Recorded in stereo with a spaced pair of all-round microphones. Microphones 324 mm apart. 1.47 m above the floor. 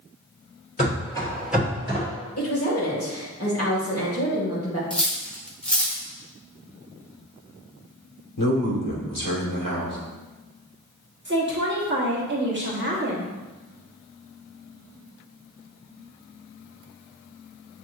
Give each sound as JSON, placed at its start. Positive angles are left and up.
{"t": 0.8, "sound": "running footsteps", "side_deg": 20, "distance_m": 1.5}
{"t": 2.4, "sound": "a woman speaking", "side_deg": 45, "distance_m": 1.8}
{"t": 4.9, "sound": "cutlery clinking", "side_deg": 5, "distance_m": 0.7}
{"t": 8.4, "sound": "a man speaking", "side_deg": 80, "distance_m": 1.3}
{"t": 11.2, "sound": "a woman speaking", "side_deg": -35, "distance_m": 1.1}